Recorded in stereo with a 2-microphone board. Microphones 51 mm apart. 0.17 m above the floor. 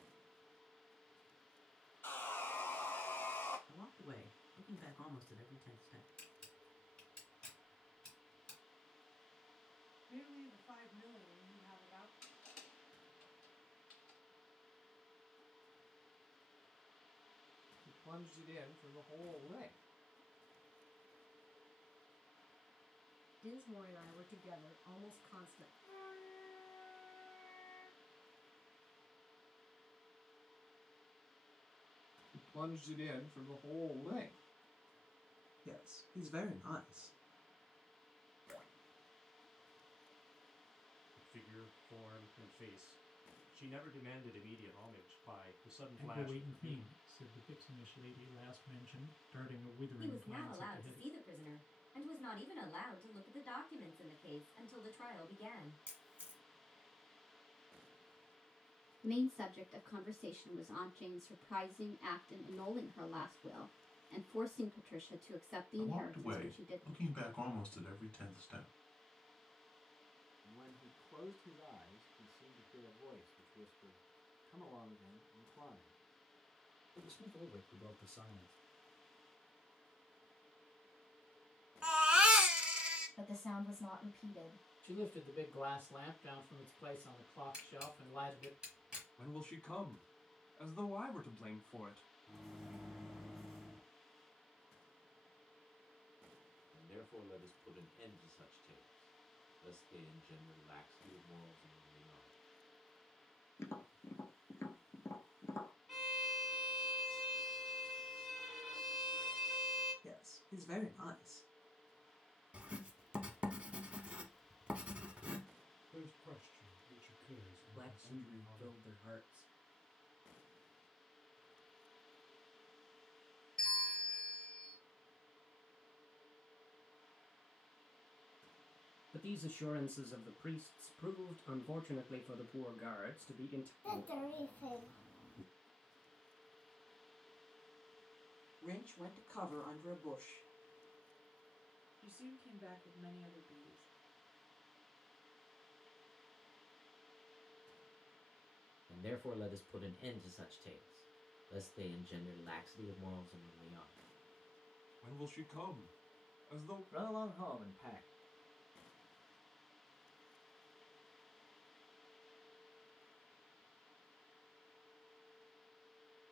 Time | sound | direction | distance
2.0 | sawing | 45° left (ahead or behind) | 0.8 m
3.7 | a man speaking | 15° left (ahead or behind) | 1.9 m
6.2 | a camera shutter | 10° left (ahead or behind) | 2 m
10.1 | a woman speaking | 10° left (ahead or behind) | 2 m
12.2 | crushing | 5° left (ahead or behind) | 2.5 m
17.9 | a man speaking | 25° right (ahead or behind) | 1.1 m
23.4 | a woman speaking | 30° right (ahead or behind) | 1.4 m
25.8 | a flute | 50° left (ahead or behind) | 0.7 m
32.3 | a man speaking | 15° left (ahead or behind) | 1.2 m
35.6 | a woman speaking | 20° right (ahead or behind) | 1.4 m
38.5 | dripping | 5° right (ahead or behind) | 0.8 m
41.2 | a man speaking | 15° right (ahead or behind) | 1.0 m
46.0 | a man speaking | centre (ahead or behind) | 2.5 m
50.0 | a woman speaking | 20° left (ahead or behind) | 1.5 m
55.9 | a camera shutter | 25° right (ahead or behind) | 0.9 m
59.0 | a woman speaking | centre (ahead or behind) | 1.2 m
65.8 | a man speaking | 20° left (ahead or behind) | 1.8 m
70.4 | a man speaking | 5° right (ahead or behind) | 1.1 m
77.0 | a man speaking | 10° left (ahead or behind) | 1.5 m
81.8 | a baby crying | 20° right (ahead or behind) | 0.8 m
83.2 | a woman speaking | 10° left (ahead or behind) | 1.0 m
84.8 | a man speaking | 25° left (ahead or behind) | 1.8 m
87.5 | a camera shutter | 15° right (ahead or behind) | 1.9 m
89.2 | a man speaking | 20° left (ahead or behind) | 1.1 m
92.3 | a microwave | 5° right (ahead or behind) | 0.9 m
96.7 | a man speaking | 15° left (ahead or behind) | 1.7 m
103.6 | tapping | 65° left (ahead or behind) | 0.6 m
105.9 | a violin | 5° right (ahead or behind) | 0.8 m
110.0 | a woman speaking | centre (ahead or behind) | 1.1 m
112.5 | writing | 25° right (ahead or behind) | 0.6 m
115.9 | a man speaking | 15° right (ahead or behind) | 2 m
117.7 | a man speaking | 20° right (ahead or behind) | 2 m
123.6 | a bell | 15° left (ahead or behind) | 0.7 m
129.1 | a man speaking | 30° left (ahead or behind) | 1.7 m
133.8 | a child speaking | 35° left (ahead or behind) | 0.9 m
138.6 | a woman speaking | 20° left (ahead or behind) | 1.3 m
142.0 | a woman speaking | 20° right (ahead or behind) | 2.0 m
148.9 | a man speaking | centre (ahead or behind) | 1.9 m
155.0 | a man speaking | centre (ahead or behind) | 1.1 m
156.9 | a man speaking | centre (ahead or behind) | 1.2 m